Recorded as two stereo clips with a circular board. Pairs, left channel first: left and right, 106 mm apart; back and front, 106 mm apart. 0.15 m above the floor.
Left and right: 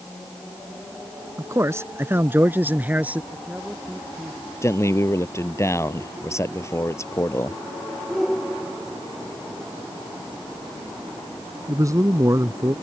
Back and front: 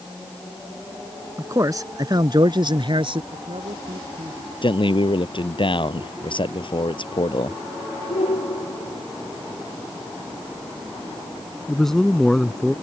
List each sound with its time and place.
1.4 s a man speaking: 45° right; by 3.2 s 15° right
3.3 s a woman speaking: 10° right
4.6 s a man speaking: 150° left
8.1 s a shout: straight behind
11.7 s a man speaking: 95° right